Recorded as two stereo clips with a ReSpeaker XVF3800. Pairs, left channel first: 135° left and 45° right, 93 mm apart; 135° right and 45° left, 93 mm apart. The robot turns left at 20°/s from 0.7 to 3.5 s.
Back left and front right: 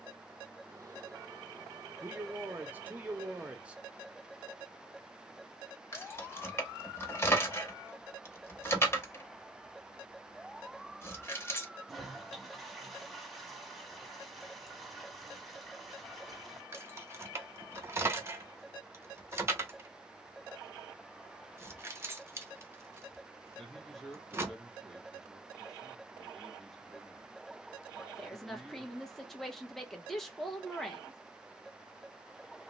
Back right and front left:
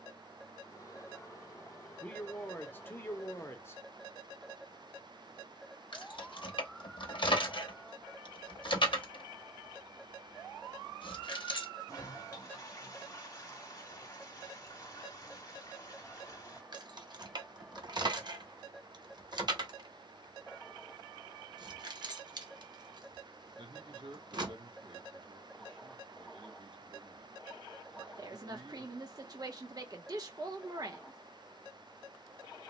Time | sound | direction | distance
2.0 | a man speaking | 80° right | 0.6 m
5.9 | keys jangling | 165° right | 0.7 m
11.9 | a toilet flushing | 135° right | 0.9 m
16.7 | keys jangling | 15° left | 0.6 m
23.6 | a man speaking | 45° left | 0.9 m
27.9 | a woman speaking | 50° left | 0.7 m